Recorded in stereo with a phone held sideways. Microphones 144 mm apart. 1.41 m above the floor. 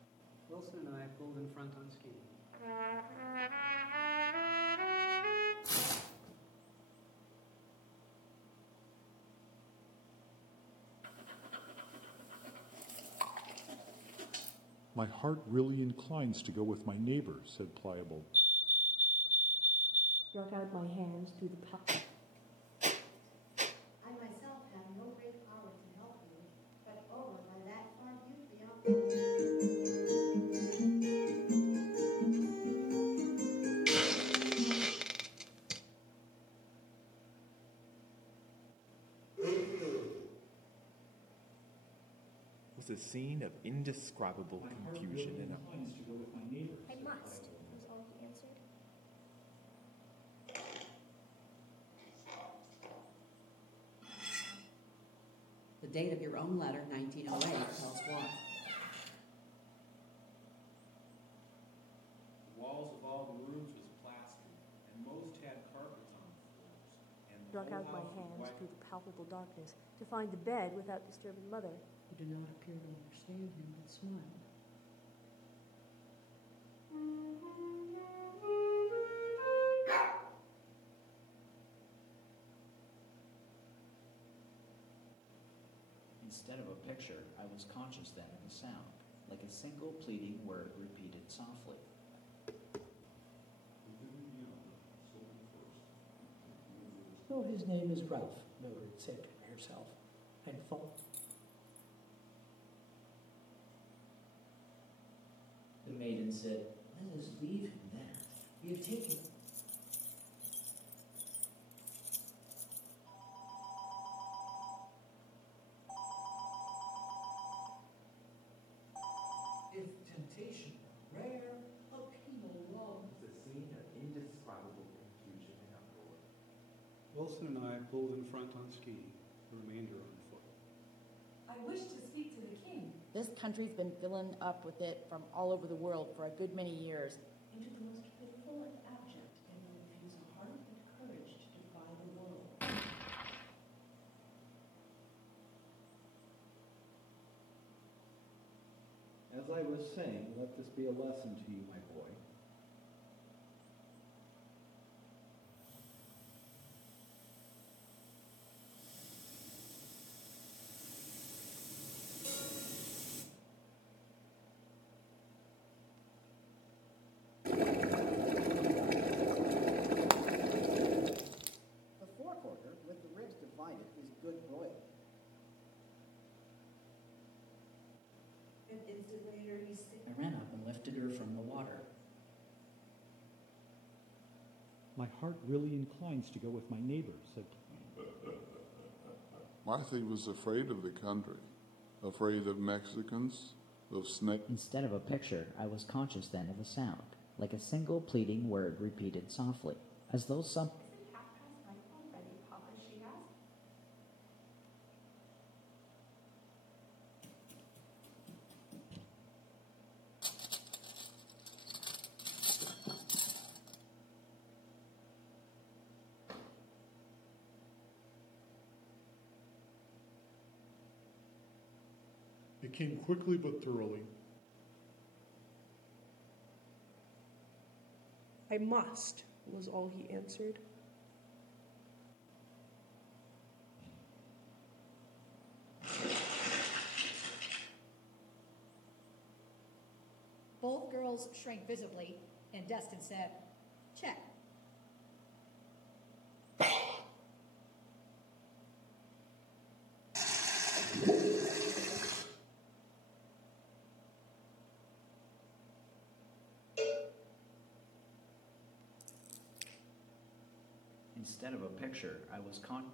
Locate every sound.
0.5 s a man speaking: 30° right (ahead or behind), 2.5 m; by 2.4 s 15° left (ahead or behind), 3.5 m
2.5 s a trumpet: 85° right, 0.7 m
5.6 s tearing paper: 25° left (ahead or behind), 2 m
11.0 s breathing: 60° right (ahead or behind), 1.6 m
14.9 s a man speaking: 35° right (ahead or behind), 0.6 m
18.3 s a fire alarm: 15° right (ahead or behind), 0.9 m
20.3 s a woman speaking: 45° right (ahead or behind), 1.0 m
21.9 s a whoosh: 55° right (ahead or behind), 0.6 m
24.0 s a woman speaking: 85° left, 7 m
28.8 s a guitar: 75° left (ahead or behind), 7.5 m
33.9 s a hiss: 5° right (ahead or behind), 0.6 m
39.4 s a blender: 20° left (ahead or behind), 10 m
42.8 s a man speaking: 60° right (ahead or behind), 0.7 m
44.6 s a man speaking: 70° left (ahead or behind), 8.5 m
46.9 s a woman speaking: 85° left, 1.4 m
50.5 s a squeak: 60° left (ahead or behind), 3 m
54.0 s cutlery clinking: 5° right (ahead or behind), 1.1 m
55.8 s a woman speaking: 75° left (ahead or behind), 1.6 m
57.3 s a squeak: 45° right (ahead or behind), 2 m
62.5 s a man speaking: 75° left (ahead or behind), 3.5 m
67.5 s a woman speaking: 20° left (ahead or behind), 0.6 m
72.1 s a woman speaking: 80° left, 1.4 m
76.9 s a flute: 45° left (ahead or behind), 9 m
79.9 s a dog barking: 80° left, 5 m
86.2 s a man speaking: 40° left (ahead or behind), 2.0 m
92.3 s tapping: 15° left (ahead or behind), 1.0 m
93.8 s a man speaking: 65° left (ahead or behind), 5.5 m
97.3 s a man speaking: 30° right (ahead or behind), 2.0 m
100.9 s keys jangling: 40° left (ahead or behind), 1.1 m
105.8 s a man speaking: 65° left (ahead or behind), 7 m
108.1 s keys jangling: 45° left (ahead or behind), 0.7 m
113.1 s a phone ringing: 10° left (ahead or behind), 4.5 m
119.7 s a man speaking: 85° left, 7 m
123.1 s a man speaking: 5° left (ahead or behind), 3.5 m
127.1 s a man speaking: 50° right (ahead or behind), 1.8 m
131.5 s a woman speaking: 30° left (ahead or behind), 9 m
133.1 s a woman speaking: 30° right (ahead or behind), 0.9 m
137.5 s a woman speaking: 60° left (ahead or behind), 6.5 m
142.6 s an explosion: 15° left (ahead or behind), 1.0 m
149.3 s a man speaking: 60° right (ahead or behind), 1.7 m
155.4 s a hiss: centre (ahead or behind), 3 m
162.2 s a chime: 15° left (ahead or behind), 5 m
167.4 s boiling: 80° right, 2.5 m
170.1 s frying: 35° right (ahead or behind), 0.7 m
172.0 s a man speaking: 30° right (ahead or behind), 2 m
178.7 s a woman speaking: 75° left (ahead or behind), 5.5 m
180.1 s a man speaking: 55° right (ahead or behind), 2 m
185.0 s a man speaking: 45° right (ahead or behind), 0.6 m
187.7 s laughter: 80° left, 9.5 m
189.7 s a man speaking: 35° right (ahead or behind), 0.6 m
194.5 s a man speaking: 35° left (ahead or behind), 0.5 m
200.8 s a woman speaking: 10° left (ahead or behind), 8.5 m
207.2 s footsteps: 60° left (ahead or behind), 2.5 m; by 208.8 s 50° left (ahead or behind), 4 m
208.9 s crumpling: 50° right (ahead or behind), 0.8 m
210.2 s cutlery clinking: 30° left (ahead or behind), 0.7 m
216.3 s a drawer: 20° right (ahead or behind), 3 m
222.6 s a man speaking: 65° left (ahead or behind), 1.2 m
228.5 s a woman speaking: 80° right, 0.8 m
233.8 s crumpling: 60° left (ahead or behind), 9 m
240.6 s a woman speaking: 60° left (ahead or behind), 1.5 m
246.6 s breathing: 50° right (ahead or behind), 0.9 m
250.2 s a toilet flushing: 20° right (ahead or behind), 2.5 m
256.8 s a cowbell: 45° left (ahead or behind), 5.5 m
259.0 s scissors: 55° right (ahead or behind), 3.5 m
261.1 s a man speaking: 10° right (ahead or behind), 1.9 m